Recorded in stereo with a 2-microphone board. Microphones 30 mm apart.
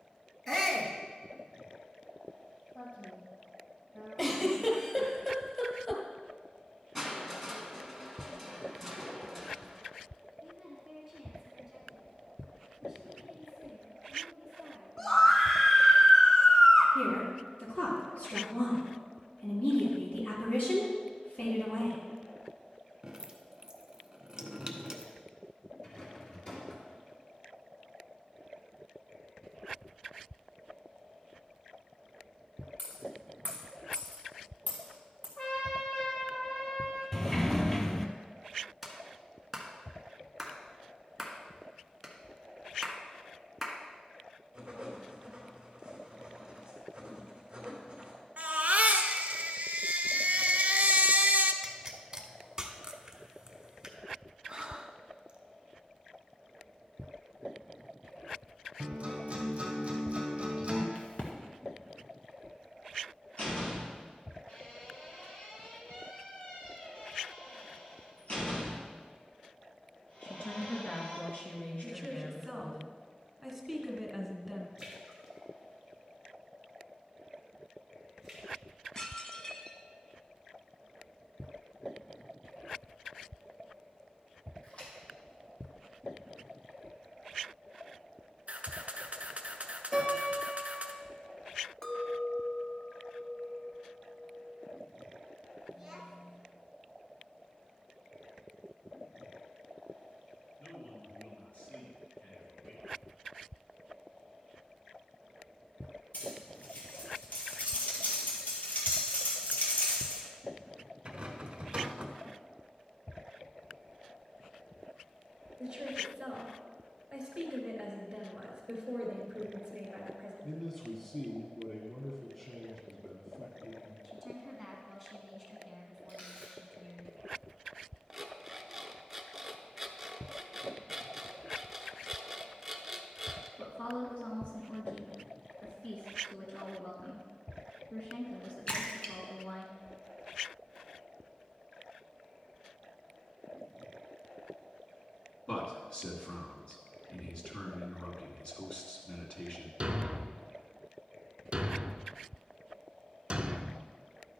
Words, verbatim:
Hey! Here, the clock struck one, and immediately the apparition faded away. She raised her hair. I speak of it as a death. The church itself, I speak of it as it then was, before the improvements made by the present. In this we see what a wonderful change has been effected. She turned her back while she arranged her hair before the she turned. What followed was almost an orgy, a feast to which all were welcome. Grushenka was supposed to call for wine. But, said Franz, in his turn interrupting his host's meditation,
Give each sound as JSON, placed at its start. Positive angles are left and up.
{"t": 0.5, "sound": "a shout", "side_deg": 10, "distance_m": 3.0}
{"t": 2.8, "sound": "a woman speaking", "side_deg": 70, "distance_m": 3.5}
{"t": 4.2, "sound": "a giggle", "side_deg": 10, "distance_m": 1.7}
{"t": 7.0, "sound": "crushing", "side_deg": 0, "distance_m": 1.6}
{"t": 10.4, "sound": "a woman speaking", "side_deg": -10, "distance_m": 2.0}
{"t": 15.0, "sound": "a scream", "side_deg": 15, "distance_m": 1.4}
{"t": 16.9, "sound": "a woman speaking", "side_deg": 55, "distance_m": 3.5}
{"t": 23.0, "sound": "dripping", "side_deg": -25, "distance_m": 1.0}
{"t": 25.8, "sound": "a rattle", "side_deg": 40, "distance_m": 3.5}
{"t": 32.8, "sound": "a dropped coin", "side_deg": 85, "distance_m": 1.6}
{"t": 35.4, "sound": "a trumpet", "side_deg": 55, "distance_m": 4.0}
{"t": 37.1, "sound": "a sliding door", "side_deg": 15, "distance_m": 0.9}
{"t": 38.8, "sound": "a clap", "side_deg": -5, "distance_m": 1.5}
{"t": 44.5, "sound": "writing", "side_deg": -25, "distance_m": 4.0}
{"t": 48.4, "sound": "a baby crying", "side_deg": -65, "distance_m": 0.7}
{"t": 51.6, "sound": "a pop", "side_deg": -25, "distance_m": 0.8}
{"t": 54.5, "sound": "breathing", "side_deg": -35, "distance_m": 0.8}
{"t": 58.8, "sound": "a guitar", "side_deg": -40, "distance_m": 2.0}
{"t": 61.0, "sound": "a crack", "side_deg": 50, "distance_m": 1.5}
{"t": 63.4, "sound": "a door slam", "side_deg": 45, "distance_m": 3.5}
{"t": 70.2, "sound": "a woman speaking", "side_deg": 50, "distance_m": 2.0}
{"t": 71.8, "sound": "a woman speaking", "side_deg": -5, "distance_m": 1.5}
{"t": 74.8, "sound": "a splash", "side_deg": 0, "distance_m": 3.0}
{"t": 79.0, "sound": "dishes clattering", "side_deg": 20, "distance_m": 0.8}
{"t": 84.6, "sound": "a splash", "side_deg": 40, "distance_m": 3.0}
{"t": 88.5, "sound": "a camera shutter", "side_deg": -55, "distance_m": 0.7}
{"t": 89.9, "sound": "a piano", "side_deg": 5, "distance_m": 3.5}
{"t": 91.8, "sound": "a clink", "side_deg": 20, "distance_m": 0.9}
{"t": 95.7, "sound": "a child speaking", "side_deg": -5, "distance_m": 2.5}
{"t": 100.6, "sound": "a man speaking", "side_deg": 60, "distance_m": 3.0}
{"t": 106.1, "sound": "cutlery clinking", "side_deg": 70, "distance_m": 2.0}
{"t": 111.0, "sound": "a rattle", "side_deg": -40, "distance_m": 1.1}
{"t": 115.6, "sound": "a woman speaking", "side_deg": -30, "distance_m": 3.0}
{"t": 120.4, "sound": "a man speaking", "side_deg": 10, "distance_m": 1.3}
{"t": 124.0, "sound": "a woman speaking", "side_deg": 0, "distance_m": 1.5}
{"t": 126.1, "sound": "a camera shutter", "side_deg": 85, "distance_m": 3.0}
{"t": 128.1, "sound": "an alarm clock", "side_deg": -10, "distance_m": 0.8}
{"t": 133.6, "sound": "a woman speaking", "side_deg": 50, "distance_m": 2.0}
{"t": 138.7, "sound": "a splash", "side_deg": 40, "distance_m": 1.1}
{"t": 145.5, "sound": "a man speaking", "side_deg": 35, "distance_m": 2.0}
{"t": 149.8, "sound": "a thud", "side_deg": -40, "distance_m": 0.6}